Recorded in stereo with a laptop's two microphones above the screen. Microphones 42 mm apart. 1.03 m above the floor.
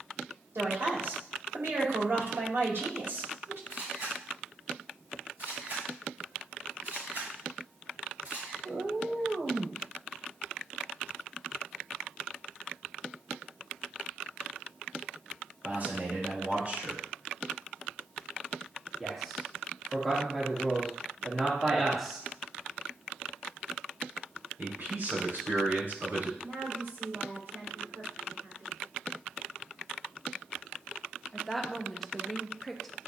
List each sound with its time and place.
0.6 s a woman speaking: 65° right (ahead or behind), 2.5 m
3.7 s a camera shutter: 60° right (ahead or behind), 4 m
8.6 s a cat meowing: 60° right (ahead or behind), 2.5 m
15.6 s a man speaking: 55° right (ahead or behind), 3 m
19.0 s a man speaking: 5° right (ahead or behind), 1.2 m
24.6 s a man speaking: 50° right (ahead or behind), 4 m
26.4 s a woman speaking: 80° right, 4 m
31.3 s a woman speaking: centre (ahead or behind), 0.7 m